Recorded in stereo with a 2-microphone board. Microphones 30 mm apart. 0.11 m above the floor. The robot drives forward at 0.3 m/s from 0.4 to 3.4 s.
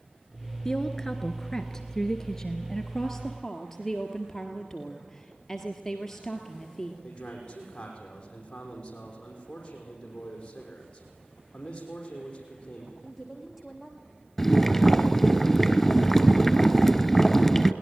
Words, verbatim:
The old couple crept through the kitchen and across the hall to the open parlor door, as if they were stalking a thief. They drank two cocktails and found themselves unfortunately devoid of cigarettes, a misfortune which became giving to another.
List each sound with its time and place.
0.7 s a woman speaking: 20° left (ahead or behind), 1.2 m; by 6.9 s 15° left (ahead or behind), 1.7 m
7.0 s a man speaking: 30° left (ahead or behind), 5.5 m
13.0 s a woman speaking: 5° right (ahead or behind), 5 m
14.4 s boiling: 5° left (ahead or behind), 0.8 m